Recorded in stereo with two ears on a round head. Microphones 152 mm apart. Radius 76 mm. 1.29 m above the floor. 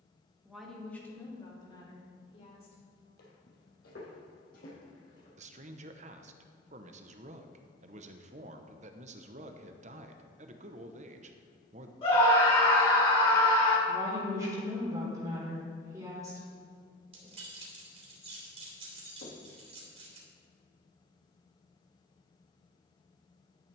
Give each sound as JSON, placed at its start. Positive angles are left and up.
{"t": 0.5, "sound": "a woman speaking", "side_deg": -5, "distance_m": 2.0}
{"t": 3.2, "sound": "footsteps", "side_deg": 60, "distance_m": 2.5}
{"t": 5.4, "sound": "a man speaking", "side_deg": -40, "distance_m": 0.8}
{"t": 12.0, "sound": "a scream", "side_deg": 35, "distance_m": 3.0}
{"t": 13.9, "sound": "a woman speaking", "side_deg": -20, "distance_m": 4.0}
{"t": 17.1, "sound": "keys jangling", "side_deg": -35, "distance_m": 3.0}
{"t": 19.2, "sound": "knocking", "side_deg": 85, "distance_m": 1.9}